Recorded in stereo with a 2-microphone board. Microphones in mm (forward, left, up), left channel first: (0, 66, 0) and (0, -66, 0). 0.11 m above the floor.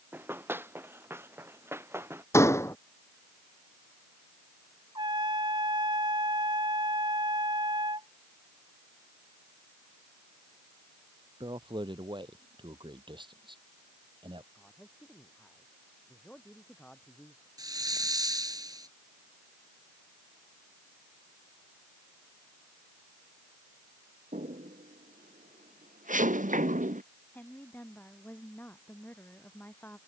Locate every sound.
0.1 s running footsteps: 15° right (ahead or behind); by 2.2 s 20° right (ahead or behind)
2.3 s a door slam: 20° left (ahead or behind)
5.0 s a trumpet: 35° right (ahead or behind)
11.4 s a man speaking: 40° right (ahead or behind)
14.6 s a man speaking: 5° left (ahead or behind)
17.6 s a hiss: 30° right (ahead or behind)
24.3 s footsteps: 80° right; by 27.0 s 90° right
27.3 s a woman speaking: 15° left (ahead or behind)